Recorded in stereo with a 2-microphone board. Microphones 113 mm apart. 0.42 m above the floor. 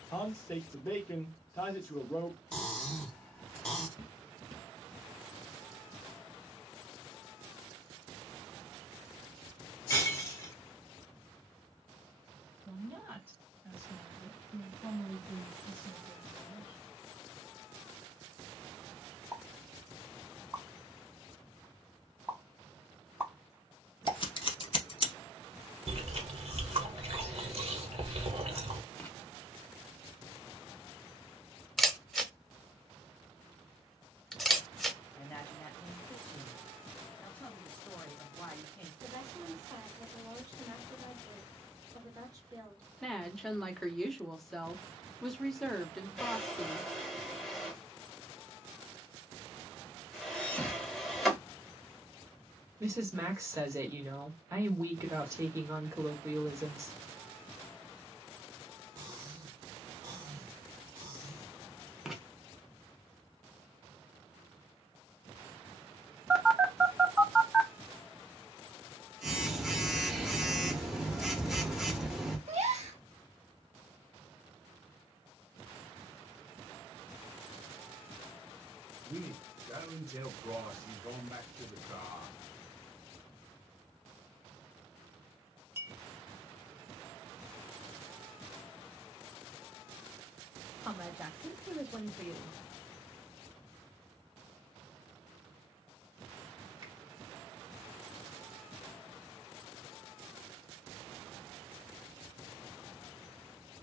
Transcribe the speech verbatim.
Tom stakes the bacon, ties it to a rope. I'm not. That's not it. I mean, formally doing this in Madge, unlike her usual self, was reserved and frosty. Missus Max says it, you know. I am weak about taking on colloquialisms. Winnie, go and tell Bryce he's gone back to the car. Comrade Jackson, here is one for you.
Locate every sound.
0.1 s a man speaking: 20° left (ahead or behind), 0.8 m
2.5 s cutlery clinking: 10° left (ahead or behind), 1.0 m
4.0 s dripping: 50° right (ahead or behind), 1.2 m
9.9 s breaking glass: 25° left (ahead or behind), 0.6 m
12.7 s a woman speaking: 15° right (ahead or behind), 1.4 m
19.3 s a pop: 15° right (ahead or behind), 0.6 m
24.1 s scissors: 50° left (ahead or behind), 0.6 m
25.9 s chewing: 65° right (ahead or behind), 1.1 m
29.0 s writing: 20° left (ahead or behind), 0.9 m
31.8 s a camera shutter: centre (ahead or behind), 0.7 m
35.1 s a man speaking: 15° left (ahead or behind), 1.6 m
39.0 s a woman speaking: 35° right (ahead or behind), 1.8 m
43.0 s a woman speaking: centre (ahead or behind), 0.8 m
46.2 s a drawer: centre (ahead or behind), 1.2 m
50.3 s a thud: 15° left (ahead or behind), 0.5 m
52.8 s a woman speaking: 25° right (ahead or behind), 1.1 m
59.0 s cutlery clinking: 35° right (ahead or behind), 1.5 m
62.0 s writing: 5° right (ahead or behind), 0.7 m
66.3 s a phone buzzing: 5° right (ahead or behind), 0.9 m
72.5 s a gasp: 75° right (ahead or behind), 0.8 m
79.0 s a man speaking: 30° right (ahead or behind), 1.9 m
85.8 s a clink: 25° right (ahead or behind), 0.7 m
90.8 s a woman speaking: 15° right (ahead or behind), 0.8 m
96.8 s a finger snap: 35° right (ahead or behind), 1.3 m